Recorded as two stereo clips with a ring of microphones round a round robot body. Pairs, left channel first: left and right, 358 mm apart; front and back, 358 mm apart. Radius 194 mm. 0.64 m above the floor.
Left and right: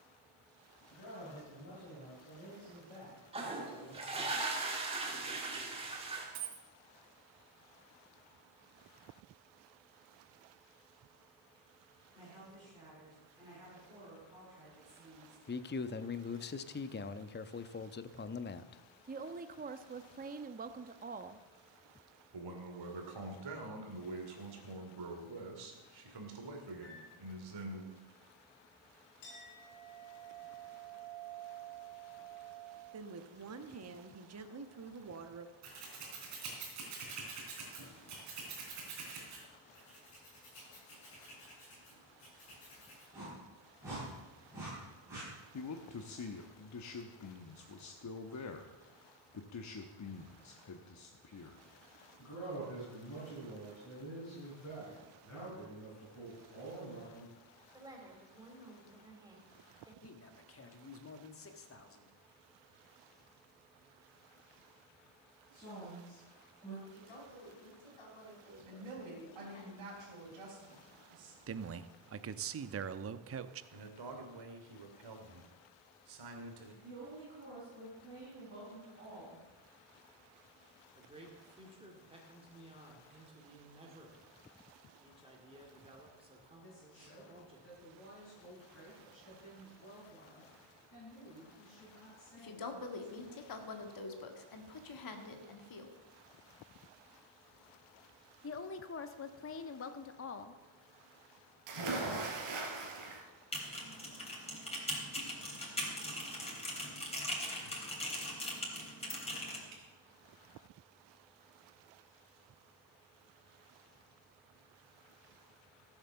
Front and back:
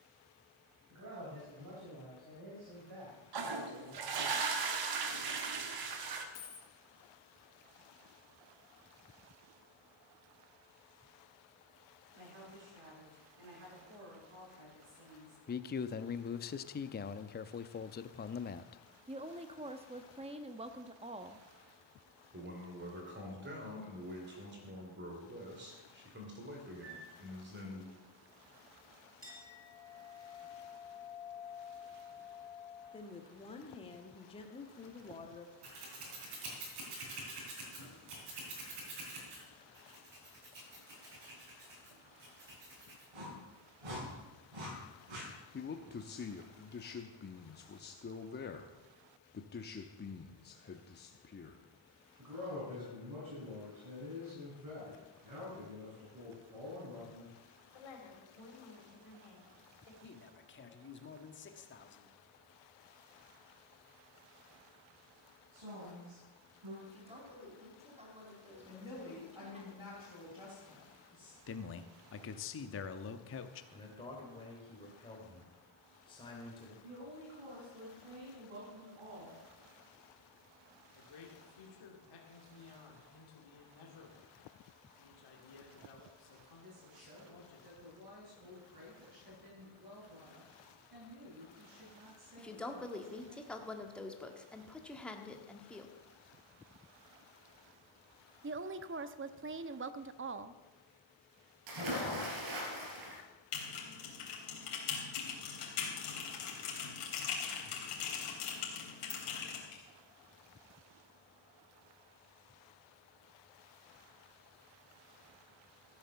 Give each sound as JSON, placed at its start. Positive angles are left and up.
{"t": 0.9, "sound": "a man speaking", "azimuth_deg": 135, "distance_m": 4.0}
{"t": 3.3, "sound": "a toilet flushing", "azimuth_deg": -165, "distance_m": 1.3}
{"t": 6.3, "sound": "a dropped coin", "azimuth_deg": -65, "distance_m": 2.0}
{"t": 12.1, "sound": "a woman speaking", "azimuth_deg": -170, "distance_m": 6.5}
{"t": 15.5, "sound": "a man speaking", "azimuth_deg": 45, "distance_m": 0.6}
{"t": 19.1, "sound": "a woman speaking", "azimuth_deg": -125, "distance_m": 0.6}
{"t": 22.3, "sound": "a man speaking", "azimuth_deg": -115, "distance_m": 2.5}
{"t": 26.8, "sound": "a flute", "azimuth_deg": 125, "distance_m": 4.5}
{"t": 29.2, "sound": "a clink", "azimuth_deg": 125, "distance_m": 6.0}
{"t": 32.9, "sound": "a woman speaking", "azimuth_deg": -70, "distance_m": 1.0}
{"t": 35.6, "sound": "scissors", "azimuth_deg": -145, "distance_m": 3.5}
{"t": 39.7, "sound": "scissors", "azimuth_deg": 145, "distance_m": 8.5}
{"t": 43.1, "sound": "a whoosh", "azimuth_deg": -175, "distance_m": 5.5}
{"t": 45.5, "sound": "a man speaking", "azimuth_deg": 60, "distance_m": 0.9}
{"t": 52.2, "sound": "a man speaking", "azimuth_deg": 145, "distance_m": 7.0}
{"t": 57.7, "sound": "a woman speaking", "azimuth_deg": -10, "distance_m": 3.5}
{"t": 60.0, "sound": "a man speaking", "azimuth_deg": 50, "distance_m": 1.5}
{"t": 65.5, "sound": "a woman speaking", "azimuth_deg": 170, "distance_m": 5.5}
{"t": 66.8, "sound": "a woman speaking", "azimuth_deg": 105, "distance_m": 4.5}
{"t": 68.7, "sound": "a woman speaking", "azimuth_deg": -100, "distance_m": 3.5}
{"t": 71.5, "sound": "a man speaking", "azimuth_deg": -50, "distance_m": 0.7}
{"t": 73.7, "sound": "a man speaking", "azimuth_deg": -80, "distance_m": 2.5}
{"t": 76.8, "sound": "a woman speaking", "azimuth_deg": -170, "distance_m": 5.5}
{"t": 80.9, "sound": "a man speaking", "azimuth_deg": -15, "distance_m": 2.0}
{"t": 86.6, "sound": "a woman speaking", "azimuth_deg": 150, "distance_m": 8.5}
{"t": 92.4, "sound": "a woman speaking", "azimuth_deg": 85, "distance_m": 1.7}
{"t": 98.4, "sound": "a woman speaking", "azimuth_deg": 135, "distance_m": 0.7}
{"t": 101.7, "sound": "a splash", "azimuth_deg": -140, "distance_m": 2.5}
{"t": 103.5, "sound": "typing on a keyboard", "azimuth_deg": 15, "distance_m": 3.5}
{"t": 109.7, "sound": "dripping", "azimuth_deg": -65, "distance_m": 3.0}